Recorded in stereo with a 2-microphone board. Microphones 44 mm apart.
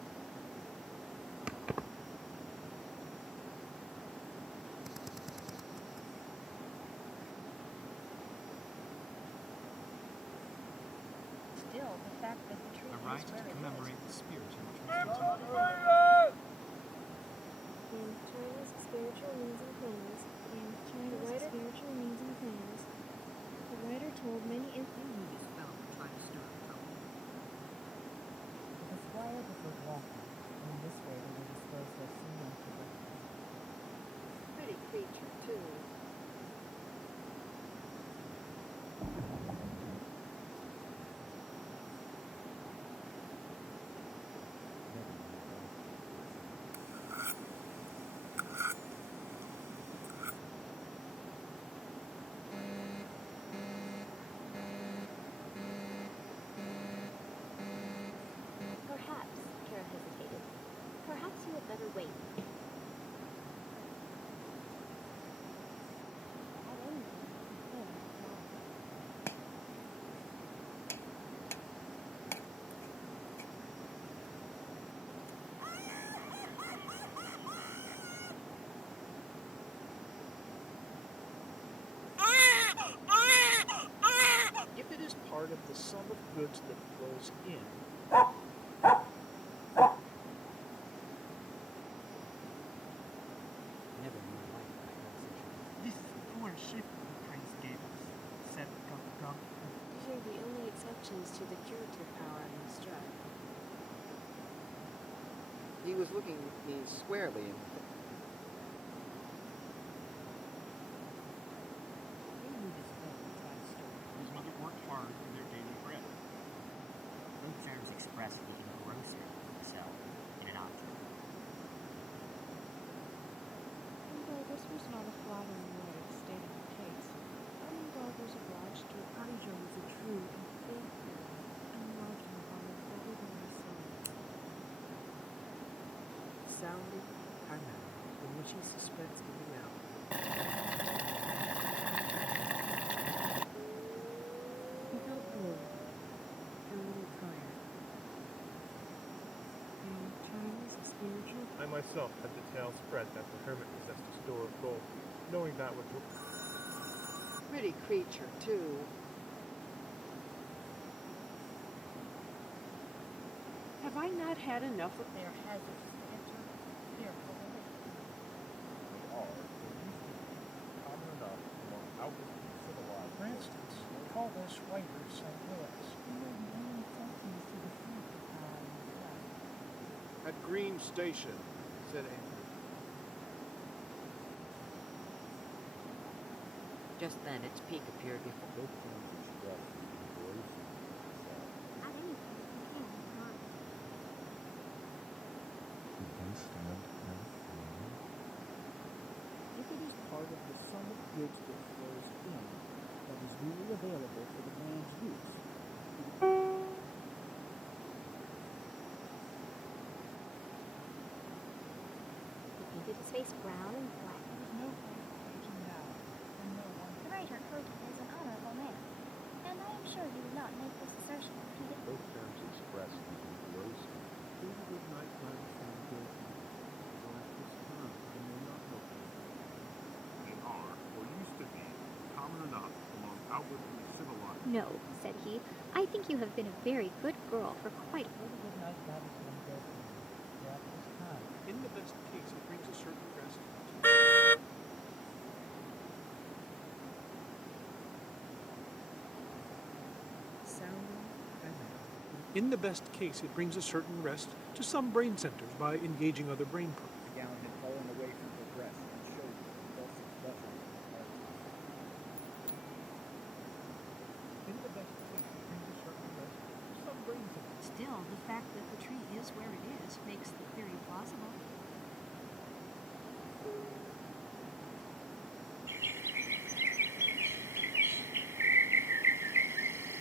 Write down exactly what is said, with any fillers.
Still, the fact that the tree a right to commemorate the spiritual truth. In China's spiritual needs and claims, in China's writer, spiritual needs and claims, the writer told many instances found by the Stuart Company. The squire preferred walking, and in this way they were disposed to have seen them for breakfast. Pretty creature, too. Perhaps you had better wait. If it is part of the sum of goods that flows in, to the curative power in the strike. He was looking me squarely in the face. His mother worked hard for their daily bread. Both terms express the engrosser of himself in an object. Although this was not a flattering way of stating the case, Ermengarde was obliged to acknowledge him as a true and faithful and loved him by a better than himself. Sounding a manner in which he suspects the reality. He felt bored, a little tired. And Chinese spiritual. I myself had the tale spread that the hermit possessed a store of gold, knowing that would. Pretty creature, too. Have I not had enough of their hazards to enter? Fearful of it. They are, or used to be, common enough among outwardly civilized. For instance, we call those swipers Saint Louis. You know, the only exceptions to the fruit are right. At Green Station, said Andrew. Just then, its peak appeared before. If it is part of the sum of goods that flows in, that is really available for the man's use. He painted his face brown and black. There was no qualification now, and no one. The writer quoted as an honorable man, and I am sure he would not make this assertion if he did. Both terms express the engrossing. He would not find some guilty. No, said he. I think you have been a very good girl for quite a while. In the best case, it brings a certain rest. In the best case, it brings a certain rest to some brain centers by engaging other brain parts. The gown had fallen away from her breast and showed the convulsive pleasure of her heart. In the best case, it brings a certain rest to some brain centers. Still, the fact that the tree is where it is makes the theory plausible.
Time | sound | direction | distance
1.5 | keys jangling | 25° right (ahead or behind) | ?
4.8 | a drill | 5° right (ahead or behind) | ?
11.6 | a woman speaking | 20° right (ahead or behind) | ?
12.9 | a man speaking | 5° left (ahead or behind) | ?
14.9 | a shout | 50° left (ahead or behind) | ?
17.9 | a woman speaking | 50° right (ahead or behind) | ?
20.5 | a woman speaking | 20° left (ahead or behind) | ?
25.0 | a man speaking | 35° right (ahead or behind) | ?
28.8 | a woman speaking | 70° right (ahead or behind) | ?
34.6 | a woman speaking | 35° right (ahead or behind) | ?
39.0 | a splash | 80° right | ?
44.9 | a man speaking | 80° right | ?
46.7 | cutlery clinking | 75° right (ahead or behind) | ?
52.5 | a fire alarm | 15° left (ahead or behind) | ?
58.9 | a woman speaking | 25° left (ahead or behind) | ?
62.4 | a snare drum | 25° left (ahead or behind) | ?
66.7 | a woman speaking | 45° right (ahead or behind) | ?
69.3 | chopping | 80° left | ?
75.5 | laughter | 65° right (ahead or behind) | ?
82.2 | a baby crying | 40° right (ahead or behind) | ?
84.8 | a man speaking | 15° left (ahead or behind) | ?
88.1 | a dog barking | 70° left (ahead or behind) | ?
94.0 | a man speaking | 25° right (ahead or behind) | ?
95.8 | a man speaking | 25° left (ahead or behind) | ?
99.9 | a woman speaking | centre (ahead or behind) | ?
105.8 | a man speaking | 35° right (ahead or behind) | ?
112.4 | a man speaking | 25° left (ahead or behind) | ?
114.2 | a man speaking | 30° right (ahead or behind) | ?
117.4 | a man speaking | 75° right (ahead or behind) | ?
124.1 | a woman speaking | 15° left (ahead or behind) | ?
129.2 | a woman speaking | 55° right (ahead or behind) | ?
134.0 | scissors | 80° right | ?
136.4 | a man speaking | 35° left (ahead or behind) | ?
140.1 | boiling | 30° right (ahead or behind) | ?
143.6 | an explosion | 80° right | ?
144.9 | a woman speaking | 40° right (ahead or behind) | ?
149.8 | a woman speaking | 50° right (ahead or behind) | ?
151.6 | a man speaking | 45° right (ahead or behind) | ?
156.1 | a phone ringing | 65° right (ahead or behind) | ?
157.5 | a woman speaking | 25° right (ahead or behind) | ?
163.8 | a woman speaking | 15° left (ahead or behind) | ?
165.1 | a man speaking | 45° right (ahead or behind) | ?
168.9 | a man speaking | 65° left (ahead or behind) | ?
173.2 | a man speaking | 10° left (ahead or behind) | ?
176.1 | a woman speaking | 75° right (ahead or behind) | ?
180.2 | a man speaking | 30° right (ahead or behind) | ?
187.0 | a man speaking | 25° right (ahead or behind) | ?
188.6 | a man speaking | 70° right (ahead or behind) | ?
191.8 | a woman speaking | 65° left (ahead or behind) | ?
196.0 | a man speaking | 20° right (ahead or behind) | ?
199.6 | a man speaking | 55° left (ahead or behind) | ?
206.2 | a piano | 5° left (ahead or behind) | ?
212.6 | a woman speaking | 25° left (ahead or behind) | ?
214.3 | a woman speaking | 15° left (ahead or behind) | ?
217.0 | a woman speaking | 40° right (ahead or behind) | ?
221.9 | a man speaking | 30° right (ahead or behind) | ?
224.4 | a man speaking | 40° right (ahead or behind) | ?
230.2 | a man speaking | 50° right (ahead or behind) | ?
234.4 | a woman speaking | 20° right (ahead or behind) | ?
238.2 | a man speaking | 15° left (ahead or behind) | ?
241.5 | a man speaking | 20° left (ahead or behind) | ?
243.8 | a car horn | 50° left (ahead or behind) | ?
250.4 | a man speaking | centre (ahead or behind) | ?
252.3 | a man speaking | 10° left (ahead or behind) | ?
257.0 | a man speaking | 65° right (ahead or behind) | ?
262.2 | a bicycle bell | 20° right (ahead or behind) | ?
264.5 | a man speaking | 40° right (ahead or behind) | ?
267.6 | a woman speaking | 10° left (ahead or behind) | ?
273.4 | a piano | 35° left (ahead or behind) | ?
275.7 | a bird | 80° right | ?